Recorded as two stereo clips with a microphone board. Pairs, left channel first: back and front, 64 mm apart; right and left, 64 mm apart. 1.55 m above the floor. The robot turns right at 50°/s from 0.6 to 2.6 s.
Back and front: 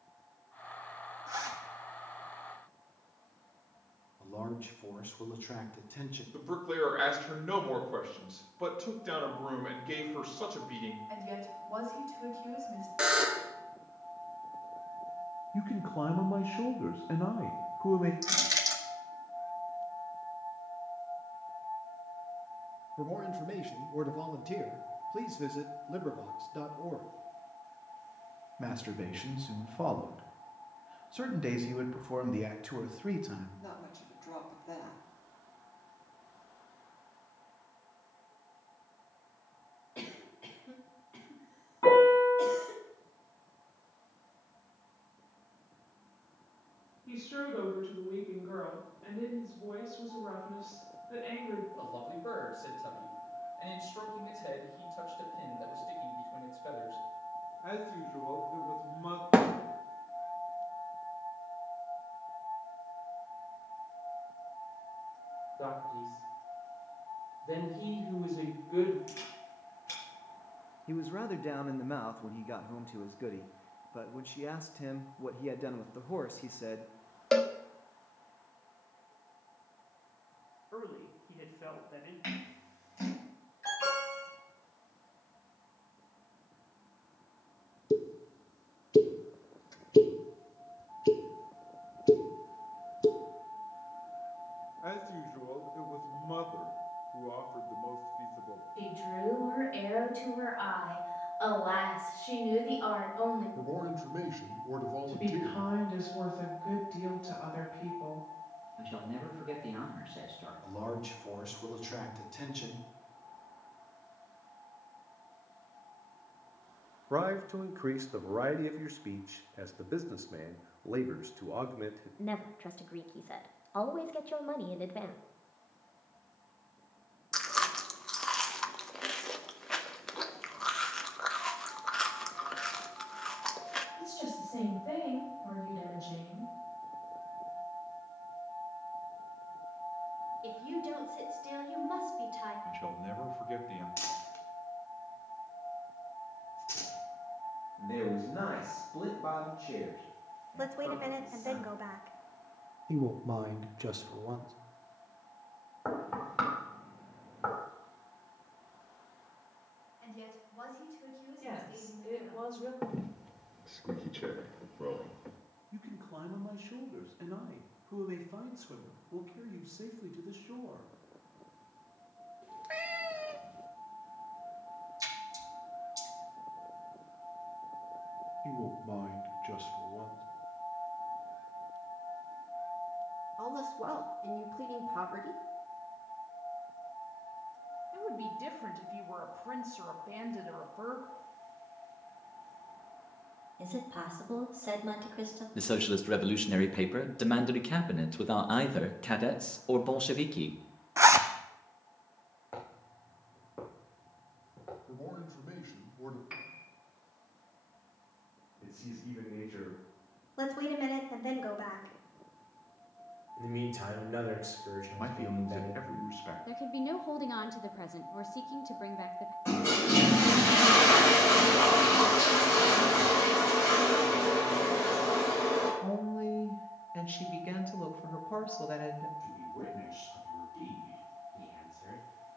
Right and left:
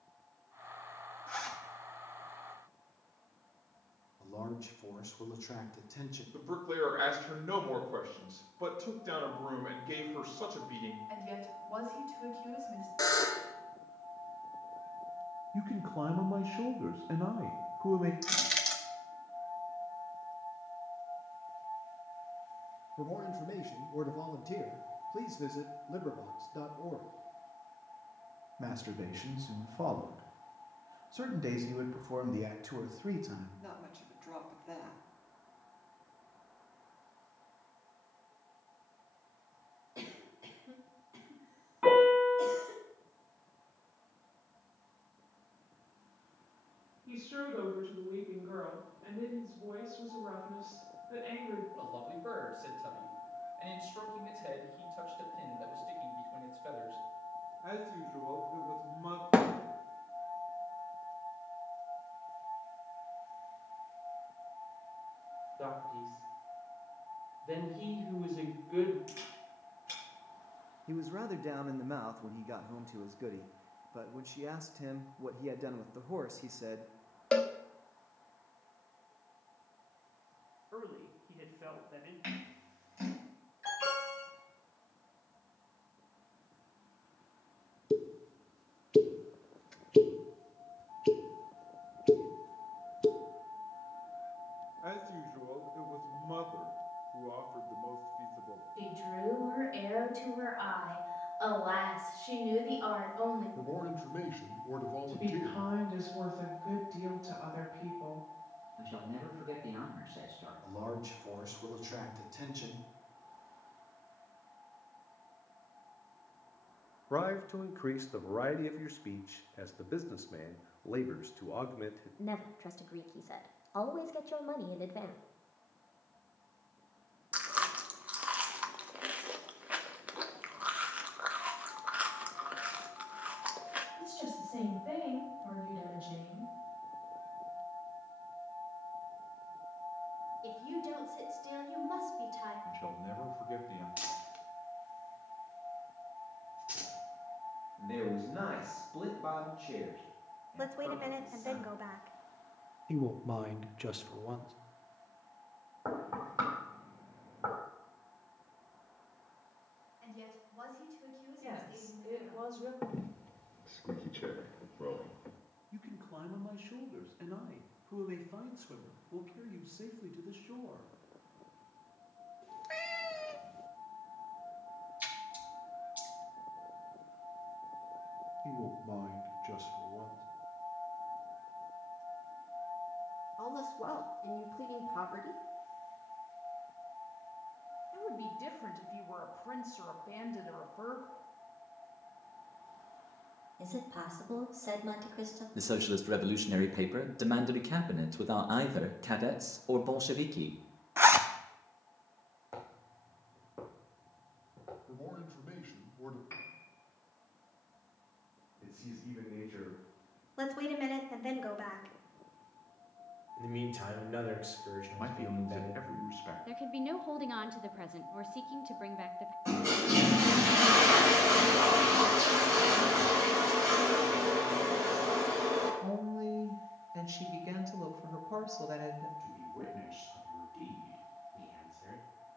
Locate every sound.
1.3 s a zipper: 25° right, 3 m; by 1.6 s 5° right, 3 m
4.2 s a man speaking: 120° right, 1.5 m
6.3 s a man speaking: 80° left, 2.5 m
11.1 s a woman speaking: 35° left, 3.5 m
13.0 s a buzzer: 75° right, 1.0 m
15.5 s a man speaking: 130° left, 0.8 m
18.2 s crushing: 10° right, 1.5 m
23.0 s a man speaking: 80° right, 1.0 m
28.6 s a man speaking: 75° left, 1.4 m
33.6 s a woman speaking: 165° left, 3 m
40.0 s a cough: 120° left, 4.5 m
41.8 s a piano: 160° left, 6 m
47.1 s a woman speaking: 125° left, 4 m
51.7 s a man speaking: 150° left, 6 m
57.6 s a man speaking: 120° left, 2 m
59.3 s a thud: 40° left, 0.9 m
65.6 s a man speaking: 155° left, 4.5 m
69.1 s a camera shutter: 135° left, 5 m
70.9 s a man speaking: 125° left, 0.6 m
77.3 s a cowbell: 115° right, 1.0 m
80.7 s a man speaking: 135° left, 2.5 m
82.2 s scissors: 135° left, 7 m
83.6 s an alarm: 130° left, 5.5 m
87.9 s a pop: 175° right, 0.9 m
94.8 s a man speaking: 135° left, 1.1 m
98.8 s a woman speaking: 120° left, 5.5 m
103.5 s a man speaking: 35° right, 1.6 m
105.1 s a woman speaking: 115° left, 6 m
108.8 s a man speaking: 80° left, 3 m
110.6 s a man speaking: 95° left, 3 m
117.1 s a man speaking: 45° right, 0.8 m
122.2 s a woman speaking: 115° right, 1.1 m
127.3 s chewing: 105° left, 0.7 m
134.0 s a woman speaking: 150° left, 7 m
140.4 s a woman speaking: 65° left, 3.5 m
142.7 s a man speaking: 95° right, 1.5 m
144.0 s crumpling: 150° left, 1.5 m
147.8 s a man speaking: 170° left, 2.5 m
150.6 s a woman speaking: 45° left, 0.9 m
152.9 s a man speaking: 5° left, 0.9 m
155.8 s knocking: 95° left, 4.5 m
160.0 s a woman speaking: 125° left, 6 m
161.4 s a woman speaking: 105° left, 4 m
162.8 s a squeak: 75° right, 1.3 m
165.7 s a man speaking: 35° left, 2.5 m
172.4 s a cat meowing: 25° right, 0.7 m
175.0 s a splash: 25° left, 1.5 m
178.4 s a man speaking: 110° left, 1.6 m
183.4 s a woman speaking: 55° right, 1.0 m
187.9 s a woman speaking: 45° right, 1.2 m
193.6 s a woman speaking: 60° left, 2.5 m
195.6 s a man speaking: 105° left, 1.0 m
201.0 s a zipper: 40° left, 0.7 m
202.5 s footsteps: 125° left, 4 m; by 204.8 s 120° left, 5.5 m
204.9 s a man speaking: 160° right, 2 m
206.3 s a piano: 70° right, 1.5 m
208.6 s a man speaking: 145° left, 4.5 m
210.4 s a woman speaking: 175° right, 2 m
213.4 s a man speaking: 35° left, 3.5 m
215.0 s a man speaking: 135° right, 1.2 m
216.5 s a woman speaking: 160° left, 0.6 m
219.4 s a toilet flushing: 130° left, 5.5 m
225.8 s a woman speaking: 115° left, 1.6 m
229.2 s a woman speaking: 165° left, 3.5 m